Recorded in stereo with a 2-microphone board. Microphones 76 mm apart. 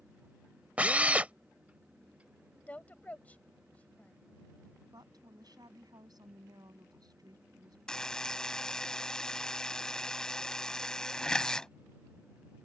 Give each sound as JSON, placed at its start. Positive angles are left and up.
{"t": 0.8, "sound": "a drill", "side_deg": -20}
{"t": 2.7, "sound": "a woman speaking", "side_deg": 20}
{"t": 4.9, "sound": "a woman speaking", "side_deg": -65}
{"t": 7.9, "sound": "a buzzer", "side_deg": 10}